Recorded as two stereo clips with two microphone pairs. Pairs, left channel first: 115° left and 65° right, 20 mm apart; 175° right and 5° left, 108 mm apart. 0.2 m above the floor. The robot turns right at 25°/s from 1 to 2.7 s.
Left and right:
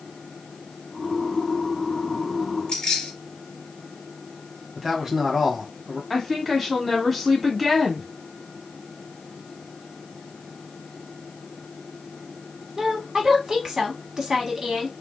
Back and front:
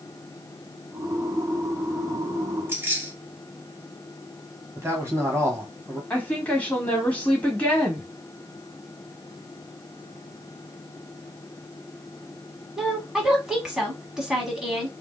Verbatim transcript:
But that was not all. I think I shall never sleep again. No, I don't think so, decided Anne.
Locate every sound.
2.7 s keys jangling: 70° left, 1.8 m
4.8 s a man speaking: 20° right, 1.5 m
6.1 s a woman speaking: 125° right, 1.3 m
12.8 s a woman speaking: 75° right, 1.3 m